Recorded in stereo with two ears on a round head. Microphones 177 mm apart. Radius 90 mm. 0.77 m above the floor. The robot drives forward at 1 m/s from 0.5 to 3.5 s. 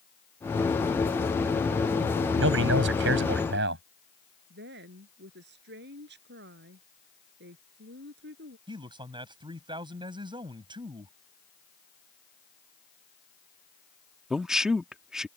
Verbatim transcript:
Nobody knows or cares about it now. Then, with a strange cry, they flew through the... He looks on that three thousand as his own, too. Don't shoot. Shoot.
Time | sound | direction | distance
2.4 | a man speaking | 75° right (ahead or behind) | ?
4.5 | a woman speaking | 60° right (ahead or behind) | ?
8.7 | a man speaking | 25° right (ahead or behind) | ?
14.3 | a man speaking | 5° right (ahead or behind) | ?